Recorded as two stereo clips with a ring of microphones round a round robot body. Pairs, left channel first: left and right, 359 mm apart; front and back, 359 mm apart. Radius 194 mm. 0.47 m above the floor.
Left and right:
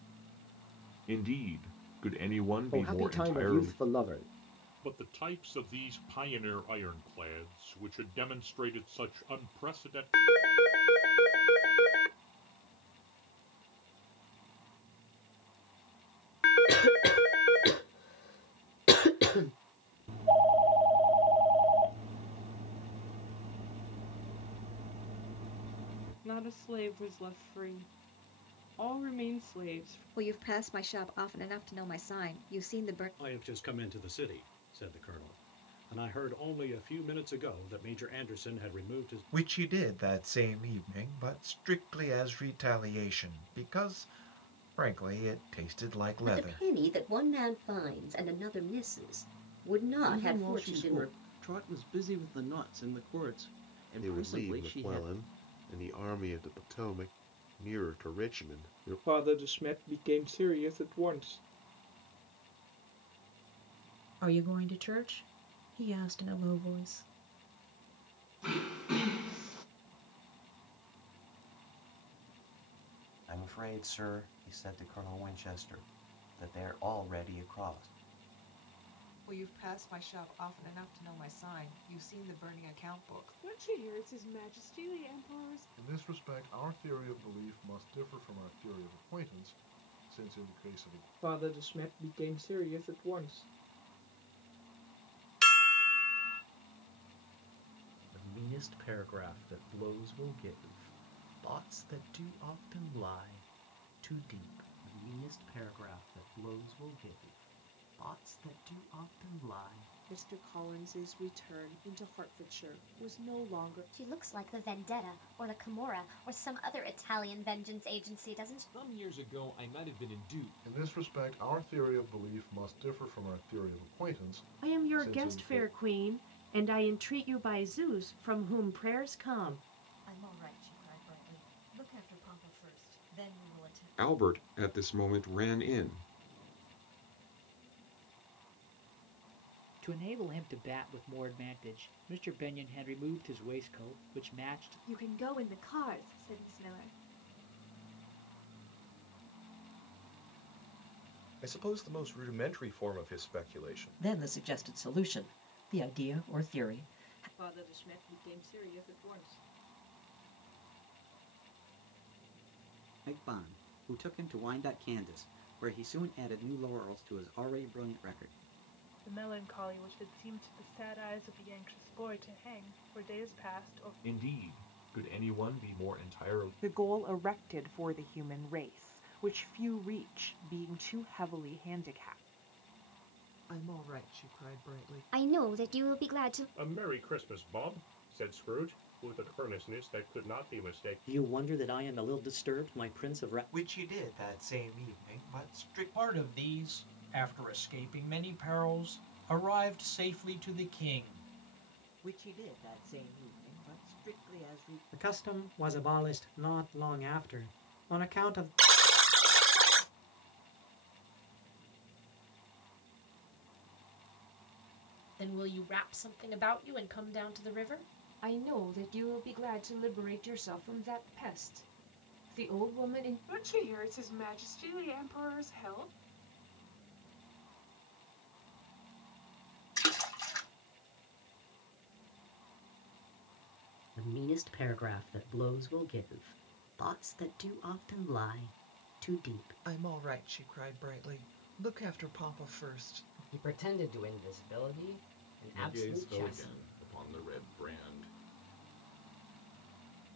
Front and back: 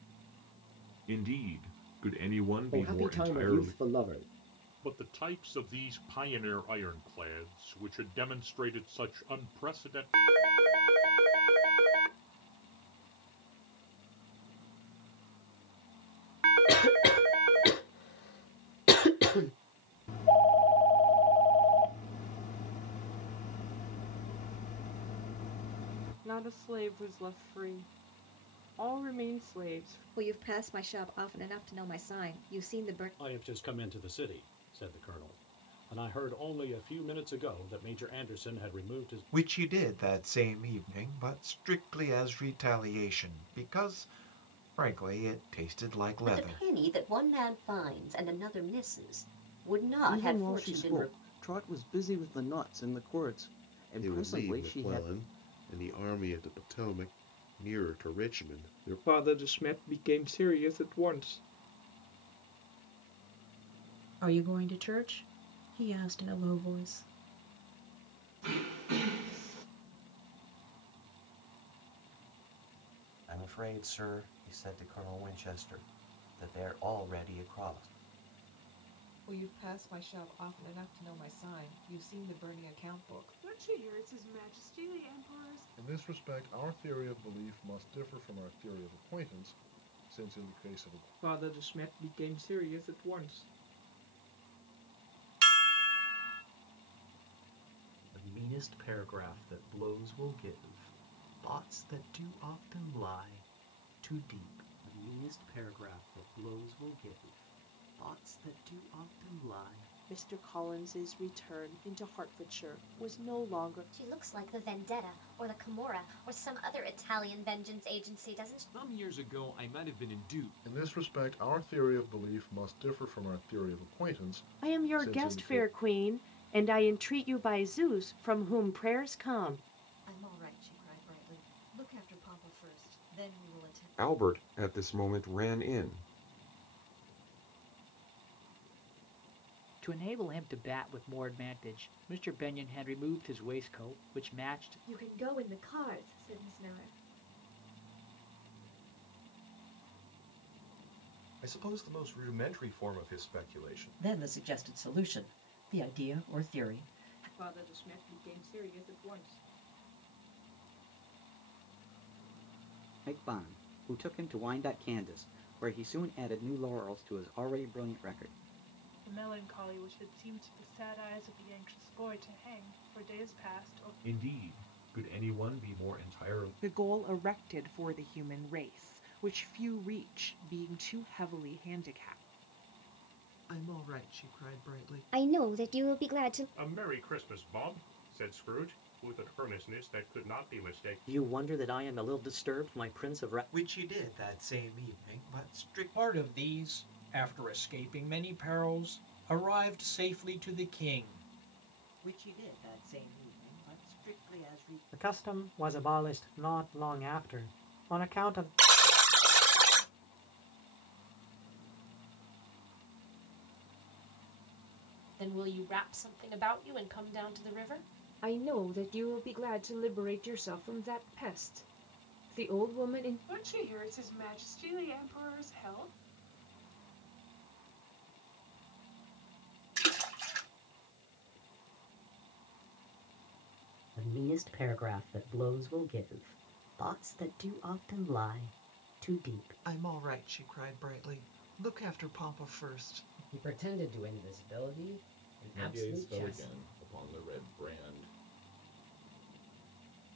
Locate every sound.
1.1 s a man speaking: 175° right, 1.1 m
2.7 s a man speaking: 175° left, 0.8 m
4.8 s a man speaking: 130° right, 0.9 m
10.1 s a phone ringing: 145° left, 0.6 m
16.7 s a cough: 45° left, 0.8 m
20.1 s a phone ringing: 40° right, 0.7 m
26.2 s a woman speaking: 115° left, 0.9 m
30.2 s a woman speaking: 130° left, 0.8 m
33.2 s a man speaking: 60° left, 0.8 m
39.3 s a man speaking: 145° right, 1.7 m
46.2 s a woman speaking: 155° right, 3 m
50.1 s a woman speaking: 75° right, 0.7 m
54.0 s a man speaking: 5° left, 0.7 m
59.1 s a woman speaking: 40° right, 0.8 m
64.2 s a woman speaking: 135° right, 2 m
68.4 s throat clearing: straight behind, 2.5 m
73.3 s a man speaking: 170° left, 4 m
79.3 s a woman speaking: 105° left, 1.9 m
83.4 s a woman speaking: 155° left, 1.0 m
85.8 s a man speaking: 120° right, 1.7 m
91.2 s a woman speaking: 160° right, 1.4 m
95.4 s a chime: straight behind, 2.0 m
98.1 s a woman speaking: 140° right, 2 m
104.8 s a woman speaking: 175° left, 4 m
110.1 s a woman speaking: 85° right, 1.0 m
113.9 s a woman speaking: 175° left, 3.5 m
118.7 s a man speaking: 20° left, 1.0 m
120.7 s a man speaking: 50° right, 1.5 m
124.6 s a woman speaking: 85° right, 1.1 m
130.1 s a woman speaking: 120° right, 3 m
134.0 s a man speaking: 75° left, 0.8 m
139.8 s a man speaking: 80° right, 0.7 m
144.9 s a woman speaking: 120° left, 1.3 m
151.4 s a man speaking: straight behind, 2 m
154.0 s a man speaking: straight behind, 3 m
157.4 s a woman speaking: 85° left, 1.6 m
163.1 s a man speaking: 95° right, 0.8 m
169.1 s a woman speaking: 175° left, 2.5 m
174.0 s a man speaking: 125° left, 1.4 m
176.6 s a woman speaking: 165° right, 0.7 m
183.5 s a woman speaking: 5° left, 1.3 m
185.1 s a woman speaking: 120° right, 0.9 m
186.6 s a man speaking: 160° right, 1.5 m
191.1 s a man speaking: 95° left, 0.7 m
193.5 s a man speaking: 125° right, 3.5 m
195.9 s a man speaking: 120° right, 2.5 m
202.0 s a man speaking: 170° left, 3 m
204.9 s a man speaking: 80° left, 1.0 m
208.6 s a buzzer: 140° right, 0.8 m
215.2 s a woman speaking: 150° left, 2.5 m
218.2 s a woman speaking: 95° right, 1.6 m
223.3 s a woman speaking: 130° left, 2.5 m
229.8 s a splash: 170° left, 3 m
234.0 s a woman speaking: 100° left, 1.4 m
239.7 s a woman speaking: 140° right, 2 m
243.3 s a man speaking: 115° left, 1.6 m
245.5 s a man speaking: 115° left, 1.4 m